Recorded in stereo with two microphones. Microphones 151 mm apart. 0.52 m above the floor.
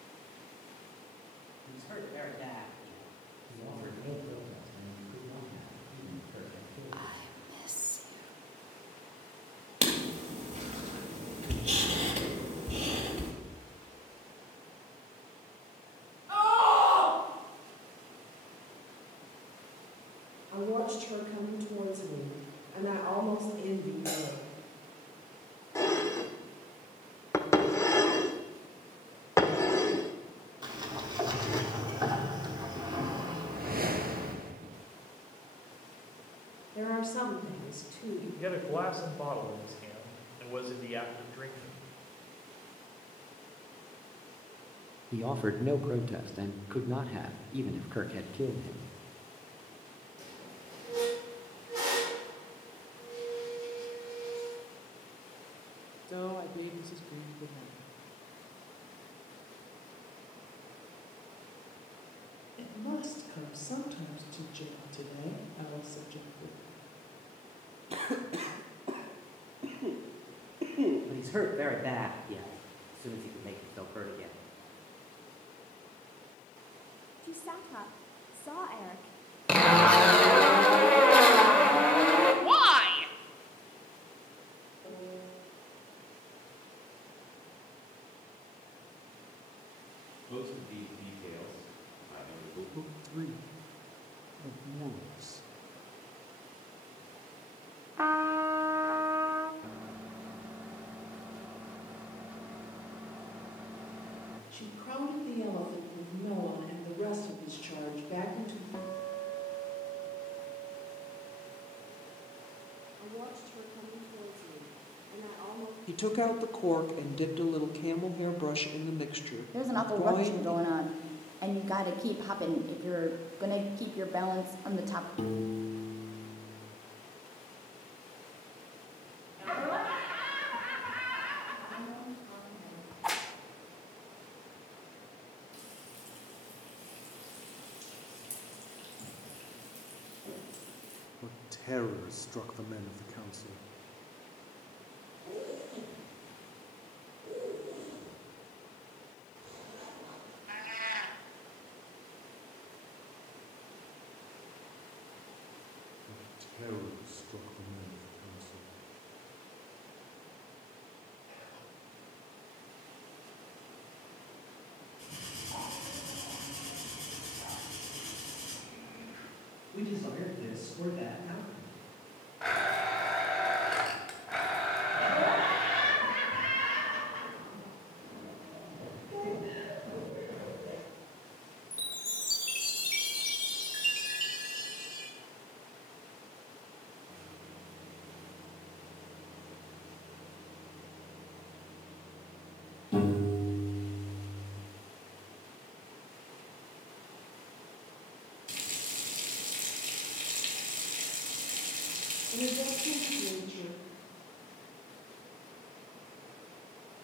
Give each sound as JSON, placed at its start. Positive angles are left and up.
{"t": 1.6, "sound": "a man speaking", "side_deg": 40, "distance_m": 3.0}
{"t": 3.5, "sound": "a man speaking", "side_deg": -70, "distance_m": 2.0}
{"t": 6.9, "sound": "whispering", "side_deg": -30, "distance_m": 0.9}
{"t": 9.8, "sound": "writing", "side_deg": -50, "distance_m": 1.9}
{"t": 16.3, "sound": "a scream", "side_deg": -20, "distance_m": 5.0}
{"t": 20.5, "sound": "a woman speaking", "side_deg": -55, "distance_m": 3.0}
{"t": 24.1, "sound": "breaking glass", "side_deg": 15, "distance_m": 6.0}
{"t": 25.8, "sound": "dishes clattering", "side_deg": 20, "distance_m": 0.8}
{"t": 30.6, "sound": "a sliding door", "side_deg": -30, "distance_m": 1.4}
{"t": 33.4, "sound": "a whoosh", "side_deg": -75, "distance_m": 0.6}
{"t": 36.8, "sound": "a woman speaking", "side_deg": 65, "distance_m": 2.0}
{"t": 38.4, "sound": "a man speaking", "side_deg": 10, "distance_m": 1.8}
{"t": 45.1, "sound": "a man speaking", "side_deg": -10, "distance_m": 1.0}
{"t": 50.2, "sound": "a squeak", "side_deg": -20, "distance_m": 5.5}
{"t": 56.1, "sound": "a woman speaking", "side_deg": 30, "distance_m": 1.0}
{"t": 62.6, "sound": "a woman speaking", "side_deg": 55, "distance_m": 1.4}
{"t": 67.9, "sound": "a cough", "side_deg": -45, "distance_m": 0.8}
{"t": 71.1, "sound": "a man speaking", "side_deg": -15, "distance_m": 1.0}
{"t": 77.2, "sound": "a woman speaking", "side_deg": 10, "distance_m": 0.9}
{"t": 79.5, "sound": "a zipper", "side_deg": 5, "distance_m": 1.5}
{"t": 82.4, "sound": "a shout", "side_deg": -5, "distance_m": 0.8}
{"t": 84.8, "sound": "a piano", "side_deg": 20, "distance_m": 3.0}
{"t": 90.3, "sound": "a man speaking", "side_deg": 35, "distance_m": 5.5}
{"t": 92.7, "sound": "a man speaking", "side_deg": -25, "distance_m": 0.7}
{"t": 98.0, "sound": "a trumpet", "side_deg": -15, "distance_m": 0.6}
{"t": 99.6, "sound": "a microwave", "side_deg": -10, "distance_m": 0.7}
{"t": 104.5, "sound": "a woman speaking", "side_deg": 55, "distance_m": 2.0}
{"t": 108.7, "sound": "a guitar", "side_deg": 25, "distance_m": 1.3}
{"t": 113.0, "sound": "a woman speaking", "side_deg": -40, "distance_m": 1.1}
{"t": 115.9, "sound": "a woman speaking", "side_deg": 40, "distance_m": 0.9}
{"t": 119.5, "sound": "a woman speaking", "side_deg": -20, "distance_m": 1.0}
{"t": 125.2, "sound": "a piano", "side_deg": 50, "distance_m": 1.0}
{"t": 129.4, "sound": "laughter", "side_deg": -10, "distance_m": 1.3}
{"t": 131.6, "sound": "a woman speaking", "side_deg": 55, "distance_m": 4.0}
{"t": 132.9, "sound": "a crack", "side_deg": 0, "distance_m": 0.8}
{"t": 135.5, "sound": "frying", "side_deg": -50, "distance_m": 3.0}
{"t": 141.2, "sound": "a man speaking", "side_deg": 25, "distance_m": 0.7}
{"t": 145.2, "sound": "a zipper", "side_deg": -40, "distance_m": 1.8}
{"t": 150.5, "sound": "a cat meowing", "side_deg": -70, "distance_m": 0.9}
{"t": 156.1, "sound": "a man speaking", "side_deg": -40, "distance_m": 1.3}
{"t": 161.3, "sound": "whispering", "side_deg": 55, "distance_m": 1.9}
{"t": 165.0, "sound": "cutlery clinking", "side_deg": 50, "distance_m": 6.0}
{"t": 169.7, "sound": "a man speaking", "side_deg": 50, "distance_m": 4.5}
{"t": 172.4, "sound": "a blender", "side_deg": 5, "distance_m": 2.0}
{"t": 174.9, "sound": "laughter", "side_deg": -70, "distance_m": 2.5}
{"t": 181.7, "sound": "a chime", "side_deg": 65, "distance_m": 1.6}
{"t": 187.1, "sound": "a microwave", "side_deg": 30, "distance_m": 6.0}
{"t": 192.9, "sound": "a piano", "side_deg": 35, "distance_m": 6.0}
{"t": 198.5, "sound": "a running tap", "side_deg": -60, "distance_m": 1.4}
{"t": 202.3, "sound": "a woman speaking", "side_deg": 45, "distance_m": 1.5}